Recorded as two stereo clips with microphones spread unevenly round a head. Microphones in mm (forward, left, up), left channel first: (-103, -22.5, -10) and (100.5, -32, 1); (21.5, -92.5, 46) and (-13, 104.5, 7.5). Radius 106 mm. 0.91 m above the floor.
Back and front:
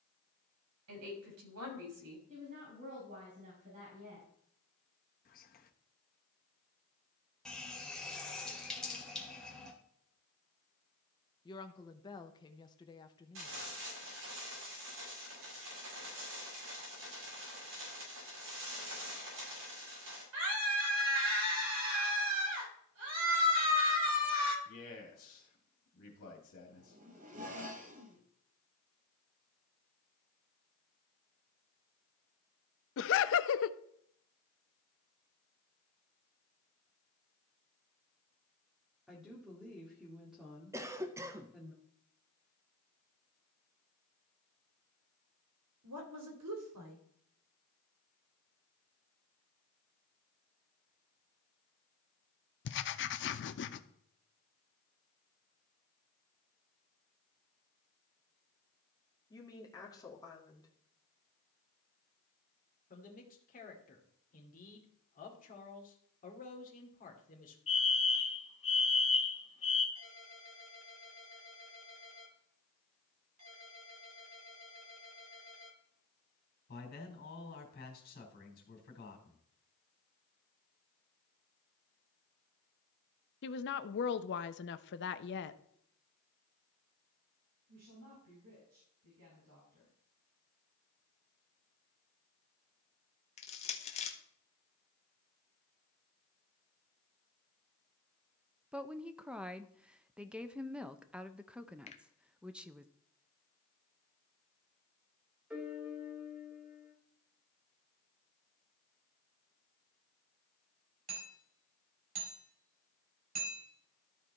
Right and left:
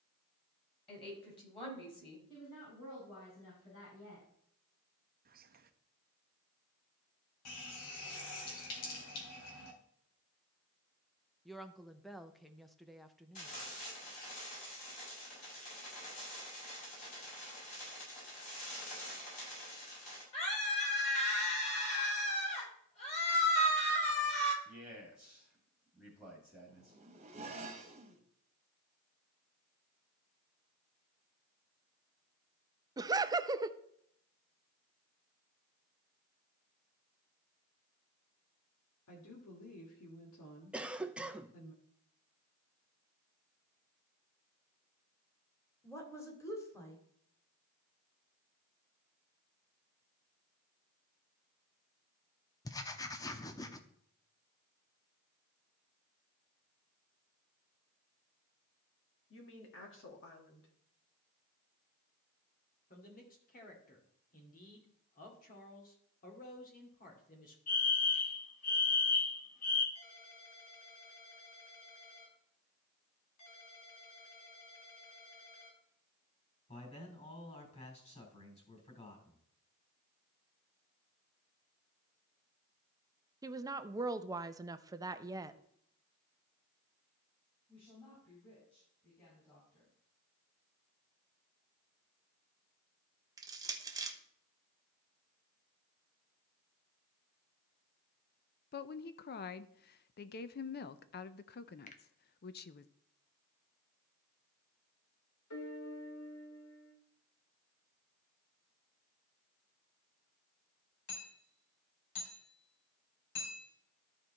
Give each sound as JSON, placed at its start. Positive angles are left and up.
{"t": 0.9, "sound": "a woman speaking", "azimuth_deg": -10, "distance_m": 4.5}
{"t": 2.3, "sound": "a woman speaking", "azimuth_deg": -50, "distance_m": 5.5}
{"t": 5.2, "sound": "whispering", "azimuth_deg": 130, "distance_m": 0.9}
{"t": 7.5, "sound": "a running tap", "azimuth_deg": -95, "distance_m": 2.0}
{"t": 11.4, "sound": "a woman speaking", "azimuth_deg": 160, "distance_m": 0.7}
{"t": 13.3, "sound": "frying", "azimuth_deg": -25, "distance_m": 6.5}
{"t": 20.3, "sound": "a scream", "azimuth_deg": -20, "distance_m": 5.5}
{"t": 24.6, "sound": "a man speaking", "azimuth_deg": -175, "distance_m": 2.5}
{"t": 26.7, "sound": "a zipper", "azimuth_deg": 50, "distance_m": 1.2}
{"t": 33.0, "sound": "laughter", "azimuth_deg": 165, "distance_m": 0.5}
{"t": 39.1, "sound": "a woman speaking", "azimuth_deg": -90, "distance_m": 2.0}
{"t": 40.7, "sound": "a cough", "azimuth_deg": 60, "distance_m": 0.5}
{"t": 45.8, "sound": "a woman speaking", "azimuth_deg": 0, "distance_m": 2.5}
{"t": 52.6, "sound": "writing", "azimuth_deg": -150, "distance_m": 0.7}
{"t": 59.3, "sound": "a woman speaking", "azimuth_deg": -110, "distance_m": 2.5}
{"t": 62.9, "sound": "a man speaking", "azimuth_deg": -135, "distance_m": 2.0}
{"t": 67.7, "sound": "a fire alarm", "azimuth_deg": -130, "distance_m": 2.5}
{"t": 70.0, "sound": "a ringtone", "azimuth_deg": -60, "distance_m": 4.0}
{"t": 76.7, "sound": "a man speaking", "azimuth_deg": -140, "distance_m": 3.5}
{"t": 83.4, "sound": "a woman speaking", "azimuth_deg": 160, "distance_m": 0.6}
{"t": 87.7, "sound": "a woman speaking", "azimuth_deg": -10, "distance_m": 5.0}
{"t": 93.4, "sound": "crushing", "azimuth_deg": 145, "distance_m": 1.1}
{"t": 98.7, "sound": "a woman speaking", "azimuth_deg": -90, "distance_m": 0.6}
{"t": 101.9, "sound": "a finger snap", "azimuth_deg": -135, "distance_m": 0.9}
{"t": 105.5, "sound": "a piano", "azimuth_deg": -85, "distance_m": 2.5}
{"t": 111.1, "sound": "hammering", "azimuth_deg": -55, "distance_m": 5.0}